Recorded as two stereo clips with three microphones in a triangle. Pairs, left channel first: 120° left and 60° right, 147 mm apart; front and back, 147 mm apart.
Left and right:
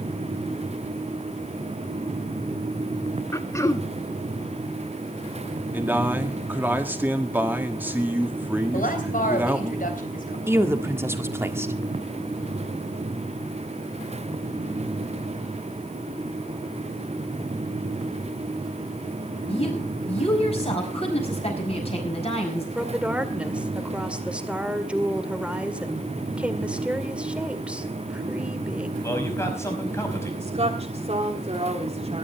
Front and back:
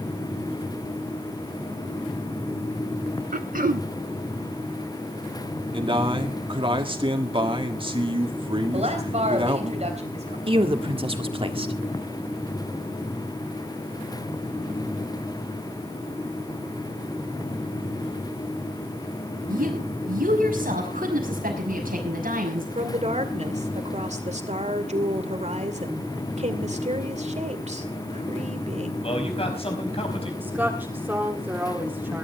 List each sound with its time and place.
3.3 s throat clearing: 170° right, 0.8 m
5.7 s a man speaking: 135° right, 1.9 m
8.7 s a woman speaking: 140° left, 3.5 m
10.5 s a man speaking: 130° right, 1.6 m
19.5 s a woman speaking: 165° left, 6 m
22.8 s a woman speaking: 140° right, 2 m
29.0 s a man speaking: 50° left, 5 m
30.4 s a woman speaking: 100° right, 1.7 m